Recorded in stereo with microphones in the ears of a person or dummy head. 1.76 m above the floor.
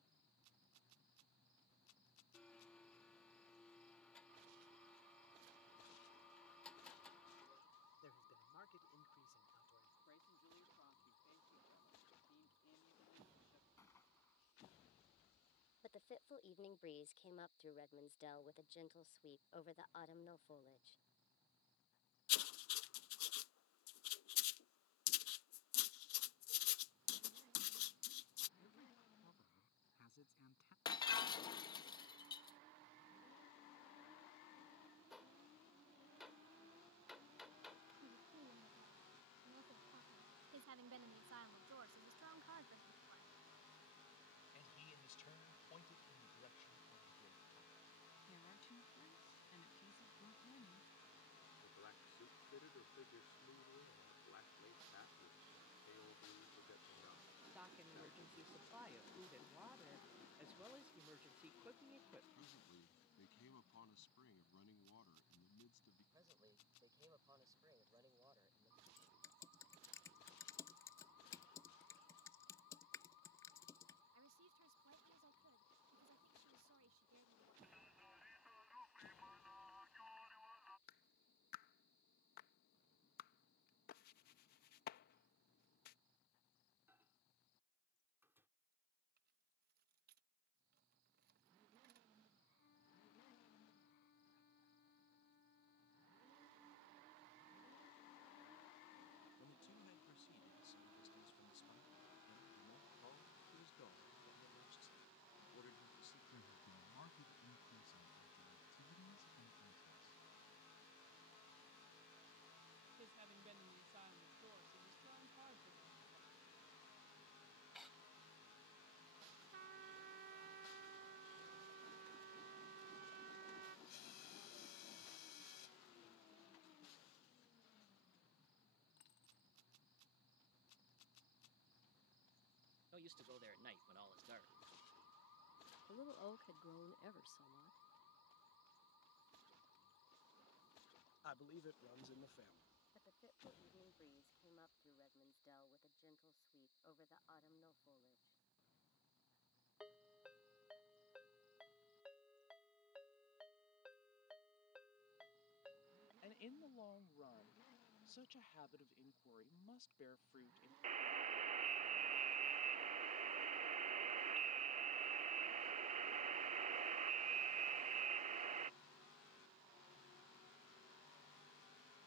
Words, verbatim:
There has been a marked increase in outdoor... Bryce and Julia Crosby teamed annually. But the fitful evening breeze came up through Redmond's Dell with a gentle sweep over the autumnal foliage. Every cover has its antenna. His having been in the asylum of George is a strong card for him to play. And he, in his turn, pointed in the direction of the great tower. Here are two plates and a piece of blunt linen. The black suit fitted her figure smoothly, and the black lace hat with pale blue forget-me-not. Stock an emergency supply of food and water, as well as emergency cooking equipment. Presently, they came upon a spring of running water in the midst of the... Presently, they came upon a spring of running water in the midst of the... When the two had proceeded some distance from the spot, then the monk called to his dog that had watched them, and ordered him to seek. There has been a marked increase in outdoor activities and interests. His having been in the asylum of George is a strong card for him. No use to go there at night when all is dark. The little oak had grown ever so much. I believe it runs in the family. But the fitful evening breeze came up through Redmond's Dell with a gentle sweep over the autumnal foliage. And in the long run, such a habit of inquiry must bear fruit in...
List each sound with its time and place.
2.3 s a blender: 15° left (ahead or behind)
8.0 s a man speaking: 90° left
10.1 s a woman speaking: 85° left
13.8 s a gunshot: 10° left (ahead or behind)
15.8 s a woman speaking: 40° left (ahead or behind)
22.3 s writing: 70° left (ahead or behind)
28.6 s a man speaking: 50° left (ahead or behind)
30.9 s breaking glass: 20° left (ahead or behind)
35.1 s a gunshot: 5° right (ahead or behind)
38.0 s a woman speaking: 45° right (ahead or behind)
40.5 s a woman speaking: 70° right (ahead or behind)
44.5 s a man speaking: 50° left (ahead or behind)
48.3 s a woman speaking: 45° left (ahead or behind)
51.6 s a man speaking: 60° left (ahead or behind)
57.4 s a woman speaking: centre (ahead or behind)
62.4 s a man speaking: 80° left
66.1 s a man speaking: 15° right (ahead or behind)
68.9 s typing on a keyboard: 20° left (ahead or behind)
74.1 s a woman speaking: 80° right
77.6 s singing: 5° right (ahead or behind)
80.9 s a clap: 45° left (ahead or behind)
86.9 s a microwave: 15° right (ahead or behind)
89.2 s keys jangling: 50° right (ahead or behind)
92.5 s a flute: 45° left (ahead or behind)
99.4 s a man speaking: 75° left (ahead or behind)
106.3 s a man speaking: 80° left
113.0 s a woman speaking: 35° right (ahead or behind)
117.7 s tearing paper: 5° left (ahead or behind)
119.5 s a trumpet: 50° right (ahead or behind)
123.9 s a drill: 65° left (ahead or behind)
129.0 s a dropped coin: 45° left (ahead or behind)
132.9 s a man speaking: 50° right (ahead or behind)
135.9 s a woman speaking: 65° left (ahead or behind)
141.2 s a man speaking: 70° left (ahead or behind)
142.9 s a woman speaking: 15° left (ahead or behind)
149.8 s a ringtone: 5° right (ahead or behind)
156.2 s a woman speaking: 55° left (ahead or behind)
160.8 s a buzzer: 35° right (ahead or behind)